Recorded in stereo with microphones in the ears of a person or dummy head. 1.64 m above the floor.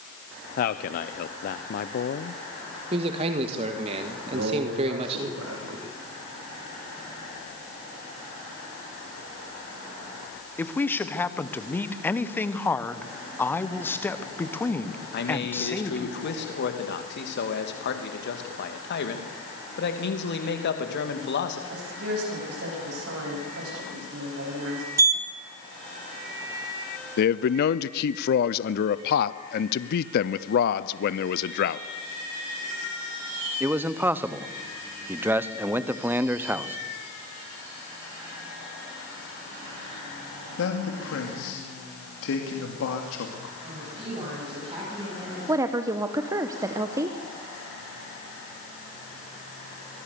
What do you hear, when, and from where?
0.6 s a man speaking: 50° left (ahead or behind), 0.8 m
2.9 s a man speaking: 35° right (ahead or behind), 1.5 m
4.3 s a man speaking: 75° right (ahead or behind), 3.5 m
10.6 s a woman speaking: 10° left (ahead or behind), 1.0 m
15.1 s a man speaking: 60° left (ahead or behind), 2.5 m
21.7 s a woman speaking: 75° right (ahead or behind), 9.5 m
25.0 s a sliding door: 15° right (ahead or behind), 1.0 m
27.2 s a man speaking: 55° left (ahead or behind), 0.7 m
33.6 s a man speaking: 10° right (ahead or behind), 0.9 m
40.6 s a man speaking: 75° left (ahead or behind), 2.5 m
43.6 s a woman speaking: 35° right (ahead or behind), 9 m
45.5 s a woman speaking: 20° right (ahead or behind), 0.8 m